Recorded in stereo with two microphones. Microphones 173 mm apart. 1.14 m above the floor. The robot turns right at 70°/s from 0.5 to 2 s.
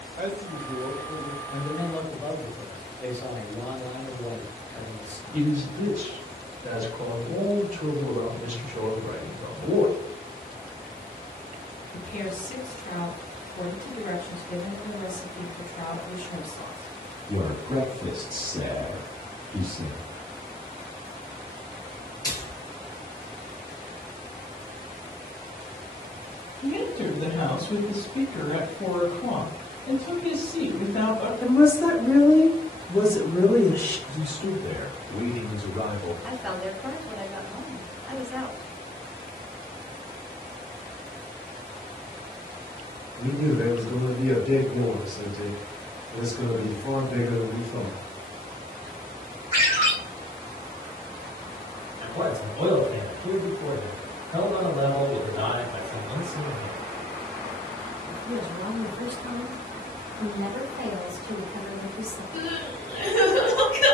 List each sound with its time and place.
0.1 s a man speaking: 60° right, 0.6 m; by 1.4 s 5° left, 0.6 m
1.5 s a man speaking: 125° left, 0.6 m; by 5.5 s 160° left, 0.6 m
5.3 s a man speaking: 50° right (ahead or behind), 1.1 m
11.9 s a woman speaking: 50° left (ahead or behind), 0.7 m
17.3 s a man speaking: 25° right (ahead or behind), 1.2 m
22.2 s a splash: 20° left (ahead or behind), 0.8 m
26.6 s a woman speaking: 35° left (ahead or behind), 0.8 m
31.4 s a woman speaking: 15° left (ahead or behind), 0.6 m
34.1 s a man speaking: 30° right (ahead or behind), 1.1 m
36.2 s a woman speaking: centre (ahead or behind), 0.7 m
43.2 s a man speaking: 5° right (ahead or behind), 1.1 m
49.5 s a ringtone: 35° right (ahead or behind), 1.4 m
52.0 s a man speaking: 30° right (ahead or behind), 1.8 m
58.1 s a woman speaking: 80° right, 0.9 m
62.3 s crying: 15° left (ahead or behind), 1.6 m